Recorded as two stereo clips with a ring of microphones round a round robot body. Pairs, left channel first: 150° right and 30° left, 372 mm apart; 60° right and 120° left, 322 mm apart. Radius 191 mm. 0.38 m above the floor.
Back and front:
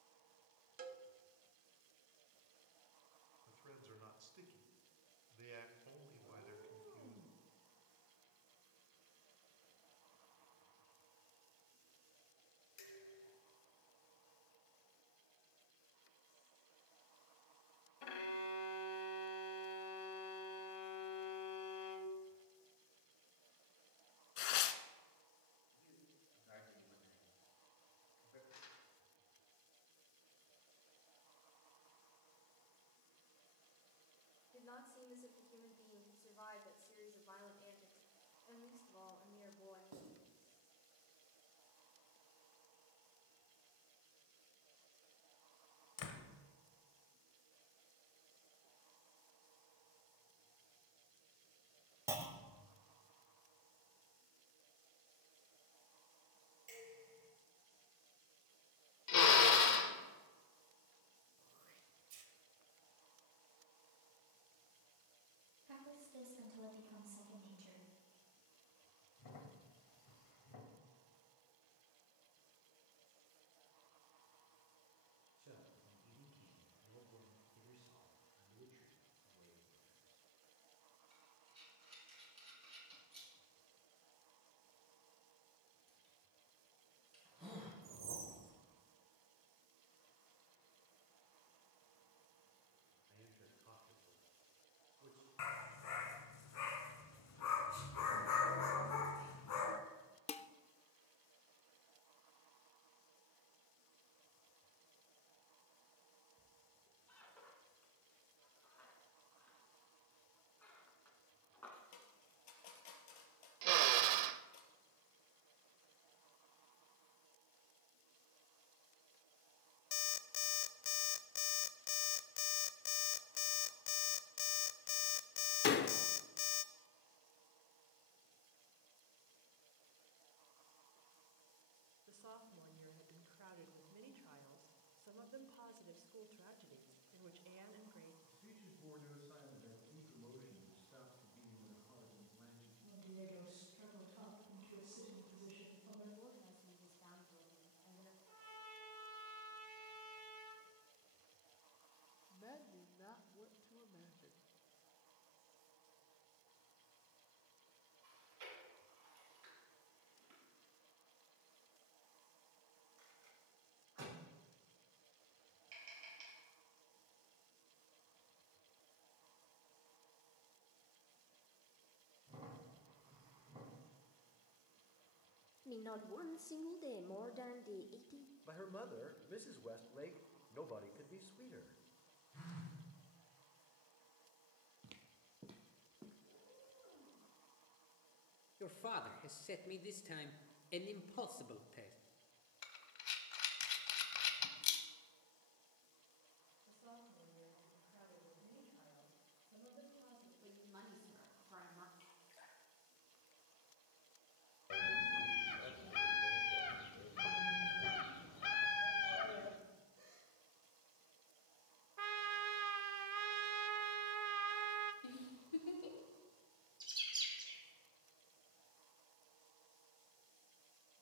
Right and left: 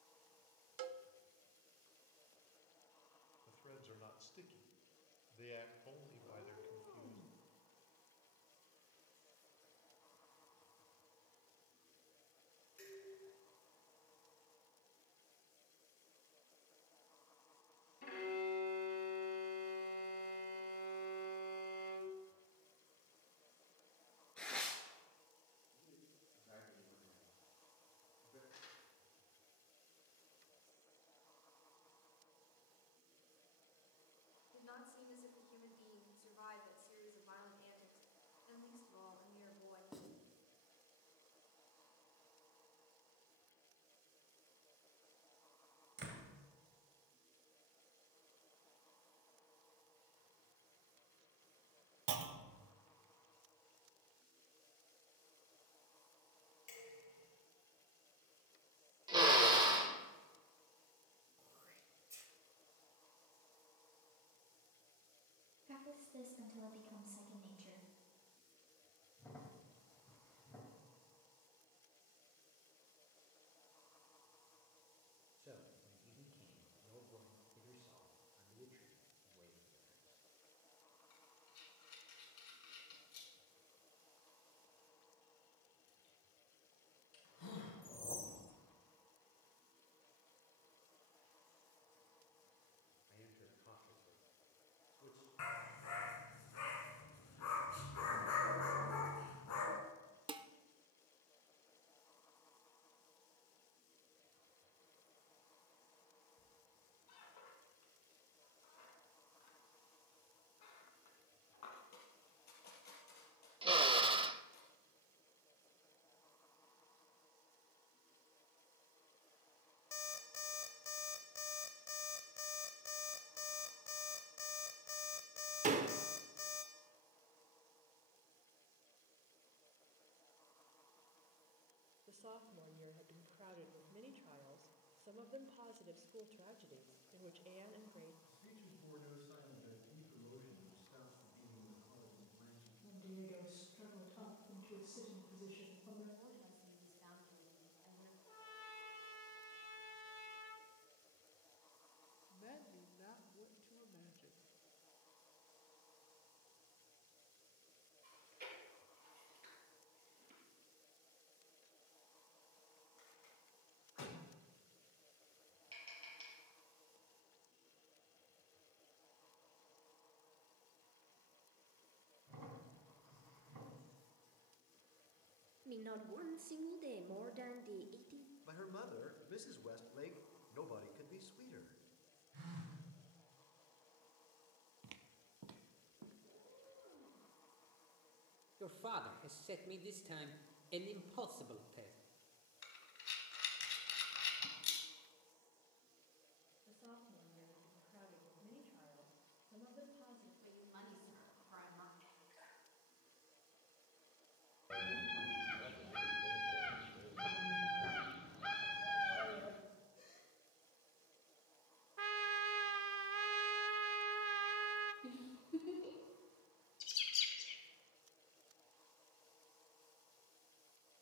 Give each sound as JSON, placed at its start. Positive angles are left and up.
{"t": 0.8, "sound": "a cowbell", "azimuth_deg": 100, "distance_m": 0.8}
{"t": 3.5, "sound": "a man speaking", "azimuth_deg": 5, "distance_m": 2.0}
{"t": 6.2, "sound": "a cat meowing", "azimuth_deg": -25, "distance_m": 1.1}
{"t": 12.8, "sound": "dishes clattering", "azimuth_deg": -145, "distance_m": 3.0}
{"t": 18.0, "sound": "a violin", "azimuth_deg": -125, "distance_m": 1.4}
{"t": 24.4, "sound": "tearing paper", "azimuth_deg": -150, "distance_m": 1.0}
{"t": 25.7, "sound": "a man speaking", "azimuth_deg": -135, "distance_m": 6.0}
{"t": 28.5, "sound": "crumpling", "azimuth_deg": -110, "distance_m": 3.0}
{"t": 34.5, "sound": "a woman speaking", "azimuth_deg": -70, "distance_m": 1.9}
{"t": 39.9, "sound": "writing", "azimuth_deg": 30, "distance_m": 3.0}
{"t": 46.0, "sound": "a door slam", "azimuth_deg": 180, "distance_m": 1.5}
{"t": 52.1, "sound": "a clunk", "azimuth_deg": 110, "distance_m": 1.3}
{"t": 56.7, "sound": "dishes clattering", "azimuth_deg": -30, "distance_m": 5.5}
{"t": 59.1, "sound": "a drill", "azimuth_deg": -170, "distance_m": 1.7}
{"t": 61.4, "sound": "throat clearing", "azimuth_deg": 40, "distance_m": 1.9}
{"t": 65.7, "sound": "a woman speaking", "azimuth_deg": 55, "distance_m": 7.5}
{"t": 69.2, "sound": "a crack", "azimuth_deg": -145, "distance_m": 2.0}
{"t": 75.4, "sound": "a man speaking", "azimuth_deg": 40, "distance_m": 2.0}
{"t": 81.1, "sound": "breathing", "azimuth_deg": -45, "distance_m": 5.5}
{"t": 87.8, "sound": "a whoosh", "azimuth_deg": 10, "distance_m": 2.0}
{"t": 93.1, "sound": "a man speaking", "azimuth_deg": -15, "distance_m": 1.9}
{"t": 95.4, "sound": "a dog barking", "azimuth_deg": -110, "distance_m": 1.3}
{"t": 100.3, "sound": "dishes clattering", "azimuth_deg": 165, "distance_m": 0.5}
{"t": 106.4, "sound": "a squeak", "azimuth_deg": -65, "distance_m": 3.0}
{"t": 111.9, "sound": "a dropped coin", "azimuth_deg": -125, "distance_m": 3.0}
{"t": 113.6, "sound": "a drill", "azimuth_deg": 45, "distance_m": 0.7}
{"t": 119.9, "sound": "an alarm clock", "azimuth_deg": -140, "distance_m": 0.7}
{"t": 125.6, "sound": "a door slam", "azimuth_deg": 170, "distance_m": 0.5}
{"t": 132.1, "sound": "a woman speaking", "azimuth_deg": 55, "distance_m": 1.2}
{"t": 138.2, "sound": "a man speaking", "azimuth_deg": -65, "distance_m": 6.0}
{"t": 142.8, "sound": "a woman speaking", "azimuth_deg": 15, "distance_m": 4.5}
{"t": 146.2, "sound": "a woman speaking", "azimuth_deg": 130, "distance_m": 4.5}
{"t": 148.2, "sound": "a trumpet", "azimuth_deg": 15, "distance_m": 5.5}
{"t": 152.3, "sound": "a woman speaking", "azimuth_deg": -80, "distance_m": 0.9}
{"t": 158.0, "sound": "chewing", "azimuth_deg": 55, "distance_m": 7.0}
{"t": 163.0, "sound": "a rattle", "azimuth_deg": -20, "distance_m": 7.5}
{"t": 165.7, "sound": "tapping", "azimuth_deg": 45, "distance_m": 6.0}
{"t": 172.3, "sound": "a crack", "azimuth_deg": 105, "distance_m": 3.5}
{"t": 175.7, "sound": "a woman speaking", "azimuth_deg": 140, "distance_m": 0.9}
{"t": 178.4, "sound": "a man speaking", "azimuth_deg": -65, "distance_m": 1.4}
{"t": 182.3, "sound": "a phone buzzing", "azimuth_deg": 125, "distance_m": 7.5}
{"t": 184.8, "sound": "footsteps", "azimuth_deg": 85, "distance_m": 0.8}
{"t": 186.2, "sound": "a cat meowing", "azimuth_deg": 70, "distance_m": 7.0}
{"t": 188.6, "sound": "a man speaking", "azimuth_deg": 170, "distance_m": 0.9}
{"t": 192.6, "sound": "breathing", "azimuth_deg": -120, "distance_m": 1.3}
{"t": 196.7, "sound": "a woman speaking", "azimuth_deg": 35, "distance_m": 7.5}
{"t": 200.4, "sound": "a woman speaking", "azimuth_deg": 110, "distance_m": 4.0}
{"t": 202.0, "sound": "dripping", "azimuth_deg": -150, "distance_m": 3.5}
{"t": 204.7, "sound": "a scream", "azimuth_deg": -150, "distance_m": 1.9}
{"t": 209.9, "sound": "a gasp", "azimuth_deg": 5, "distance_m": 5.5}
{"t": 212.0, "sound": "a trumpet", "azimuth_deg": 75, "distance_m": 0.7}
{"t": 215.0, "sound": "a giggle", "azimuth_deg": -140, "distance_m": 6.0}
{"t": 216.8, "sound": "a bird", "azimuth_deg": -50, "distance_m": 2.0}